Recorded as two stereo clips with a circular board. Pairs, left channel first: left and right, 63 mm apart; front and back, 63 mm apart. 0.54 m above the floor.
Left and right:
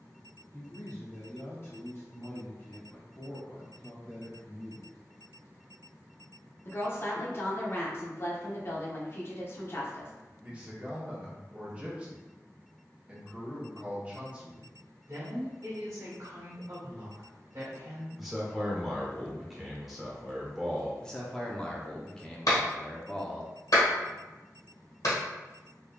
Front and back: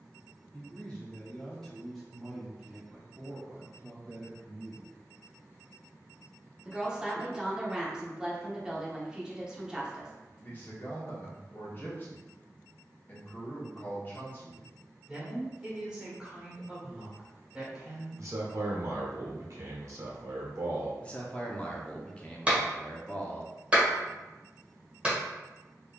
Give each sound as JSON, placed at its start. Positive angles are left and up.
{"t": 0.5, "sound": "a man speaking", "azimuth_deg": 65, "distance_m": 1.9}
{"t": 6.7, "sound": "a woman speaking", "azimuth_deg": 110, "distance_m": 1.0}
{"t": 10.4, "sound": "a man speaking", "azimuth_deg": -35, "distance_m": 1.1}
{"t": 15.1, "sound": "a woman speaking", "azimuth_deg": -105, "distance_m": 1.6}
{"t": 18.2, "sound": "a man speaking", "azimuth_deg": -175, "distance_m": 1.2}
{"t": 21.0, "sound": "a man speaking", "azimuth_deg": 35, "distance_m": 0.6}
{"t": 22.5, "sound": "a clap", "azimuth_deg": 110, "distance_m": 1.3}